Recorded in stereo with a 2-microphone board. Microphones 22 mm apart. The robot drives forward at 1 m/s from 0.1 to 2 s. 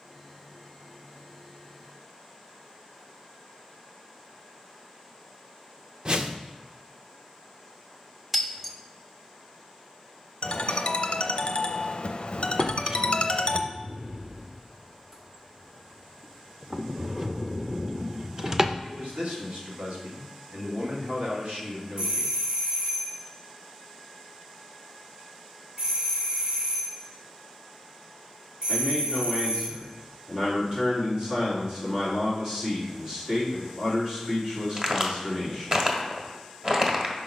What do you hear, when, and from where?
6.0 s a whoosh: 35° right (ahead or behind), 0.5 m
8.3 s breaking glass: 10° right (ahead or behind), 0.8 m
10.4 s a ringtone: 50° left (ahead or behind), 0.5 m
12.6 s a drawer: 25° right (ahead or behind), 0.5 m
18.8 s a man speaking: 70° right (ahead or behind), 2 m
22.0 s a doorbell: 50° right (ahead or behind), 1.4 m
28.7 s a man speaking: 20° right (ahead or behind), 3 m
34.8 s a crack: 30° right (ahead or behind), 1.2 m